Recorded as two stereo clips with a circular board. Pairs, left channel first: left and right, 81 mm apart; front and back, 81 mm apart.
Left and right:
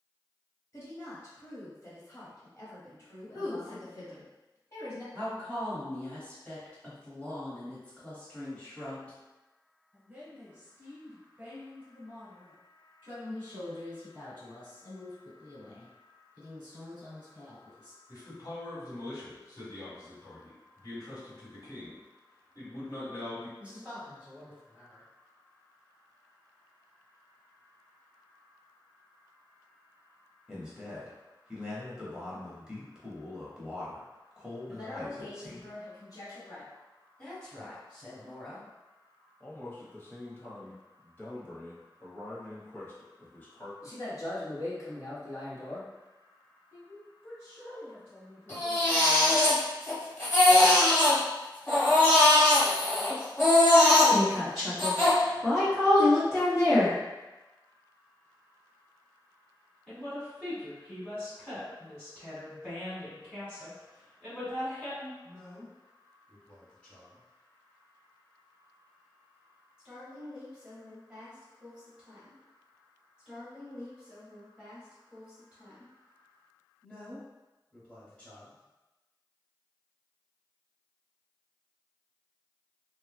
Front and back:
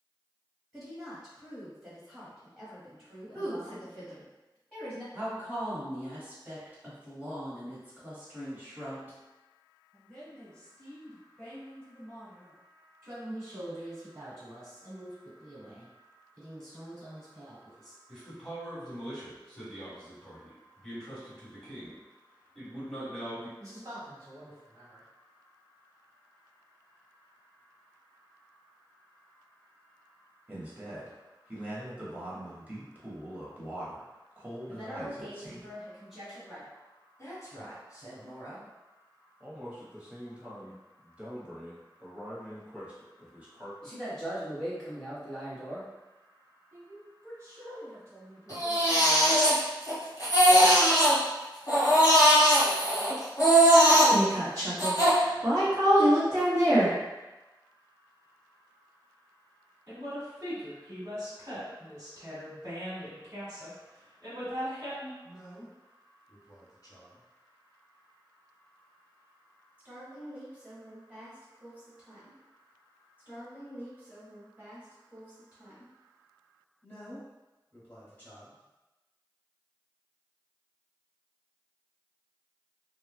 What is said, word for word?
Could he not prove that his heart had ever been true? Who? Said the fiddler. There is nothing. How calm the aspect of the lawn and its clustering shrubs. And then they steamed bang into the mire. Shrugging his shoulders, he bowed to us and moved quickly away, hitting the stones on his path with his... If the power of the militia, said the opposite party, be entrusted to the king, it would not now be... Missus Falcon's a wonderful memory. Instead, he landed at the bottom of a deep pool of water, cold and ice it seemed. Had conjectured right. That's right, said Nora. Almost at the same time, Delbray arrived in quest of his carpet. See that judge in the wig coming out the iron door? He would surely have told me to chuckled. Well, I called him. Look down there. And what a figure he must cut in this tattered band and cassock, and with that hat. No, replied the child. Startling leaps over vast gulfs of time. Startling leaps over vast gulfs of time. No, replied the child.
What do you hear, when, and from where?
0.7 s a woman speaking: 95° left, 1.0 m
3.3 s a woman speaking: 70° left, 1.2 m
5.1 s a woman speaking: 140° left, 1.2 m
9.9 s a woman speaking: 60° right, 1.3 m
13.0 s a woman speaking: 145° right, 1.9 m
18.1 s a man speaking: 80° left, 1.8 m
23.6 s a man speaking: 160° right, 1.5 m
30.5 s a man speaking: 150° right, 0.9 m
34.7 s a woman speaking: 85° left, 1.9 m
37.2 s a woman speaking: 30° left, 1.9 m
39.4 s a man speaking: 120° left, 1.0 m
43.8 s a man speaking: 75° left, 1.3 m
46.7 s a woman speaking: 140° left, 1.3 m
48.5 s a baby crying: 30° left, 1.6 m
54.1 s a woman speaking: 170° right, 1.3 m
59.9 s a woman speaking: 165° right, 1.7 m
65.2 s a man speaking: 15° left, 1.5 m
69.8 s a woman speaking: 140° right, 1.2 m
73.2 s a woman speaking: 145° right, 1.5 m
76.8 s a man speaking: 35° left, 1.6 m